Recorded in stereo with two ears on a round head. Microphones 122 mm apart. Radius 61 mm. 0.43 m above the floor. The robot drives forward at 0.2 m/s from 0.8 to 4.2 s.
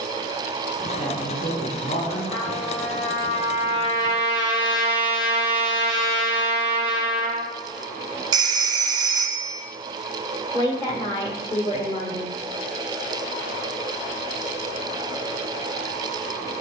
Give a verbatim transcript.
Checking two is one. Late that night, we were in London.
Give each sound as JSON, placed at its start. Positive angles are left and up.
{"t": 1.0, "sound": "a woman speaking", "side_deg": 35, "distance_m": 3.0}
{"t": 2.3, "sound": "a trumpet", "side_deg": 45, "distance_m": 1.4}
{"t": 8.3, "sound": "a phone ringing", "side_deg": -30, "distance_m": 0.8}
{"t": 10.5, "sound": "a woman speaking", "side_deg": 35, "distance_m": 1.4}